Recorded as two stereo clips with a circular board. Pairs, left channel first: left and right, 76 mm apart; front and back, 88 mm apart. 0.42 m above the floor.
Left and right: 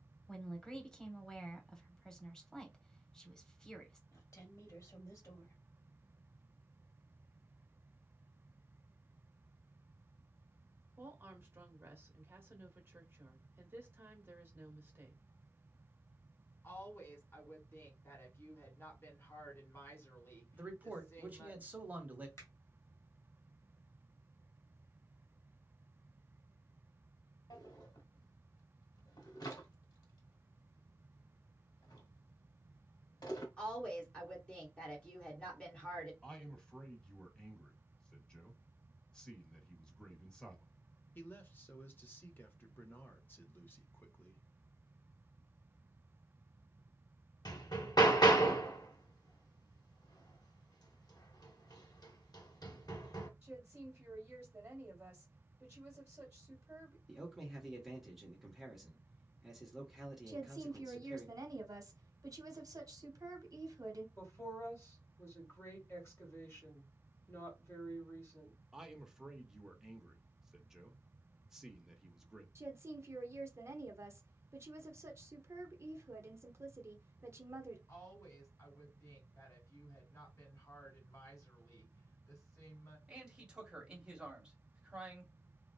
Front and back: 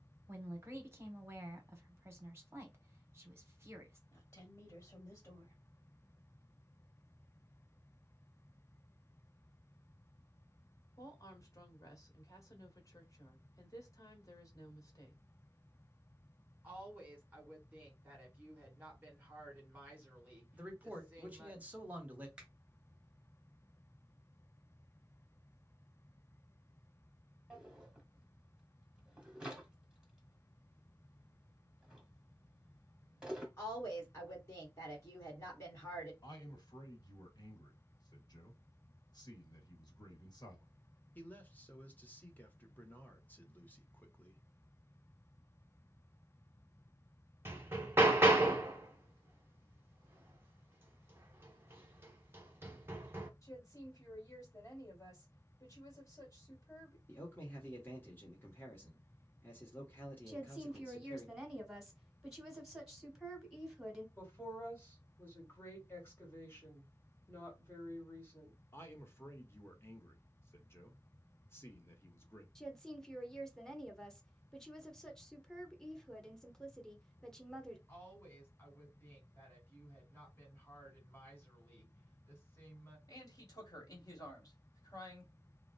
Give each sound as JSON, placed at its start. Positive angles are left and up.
{"t": 0.3, "sound": "a woman speaking", "azimuth_deg": 160, "distance_m": 0.9}
{"t": 4.1, "sound": "a woman speaking", "azimuth_deg": 60, "distance_m": 1.6}
{"t": 11.0, "sound": "a woman speaking", "azimuth_deg": -40, "distance_m": 1.3}
{"t": 16.6, "sound": "a woman speaking", "azimuth_deg": 120, "distance_m": 1.6}
{"t": 20.5, "sound": "a man speaking", "azimuth_deg": -130, "distance_m": 1.0}
{"t": 22.4, "sound": "a finger snap", "azimuth_deg": 105, "distance_m": 1.5}
{"t": 27.5, "sound": "a drawer", "azimuth_deg": 100, "distance_m": 1.3}
{"t": 33.6, "sound": "a woman speaking", "azimuth_deg": 20, "distance_m": 1.3}
{"t": 36.2, "sound": "a man speaking", "azimuth_deg": 15, "distance_m": 1.3}
{"t": 41.1, "sound": "a man speaking", "azimuth_deg": 50, "distance_m": 0.9}
{"t": 47.5, "sound": "hammering", "azimuth_deg": 120, "distance_m": 0.8}
{"t": 53.4, "sound": "a woman speaking", "azimuth_deg": -25, "distance_m": 1.7}
{"t": 57.1, "sound": "a man speaking", "azimuth_deg": -10, "distance_m": 1.2}
{"t": 60.3, "sound": "a woman speaking", "azimuth_deg": -95, "distance_m": 1.3}
{"t": 64.2, "sound": "a woman speaking", "azimuth_deg": 55, "distance_m": 1.8}
{"t": 68.7, "sound": "a man speaking", "azimuth_deg": -10, "distance_m": 0.9}
{"t": 72.5, "sound": "a woman speaking", "azimuth_deg": -80, "distance_m": 0.9}
{"t": 77.9, "sound": "a woman speaking", "azimuth_deg": 60, "distance_m": 2.0}
{"t": 83.1, "sound": "a man speaking", "azimuth_deg": -15, "distance_m": 1.5}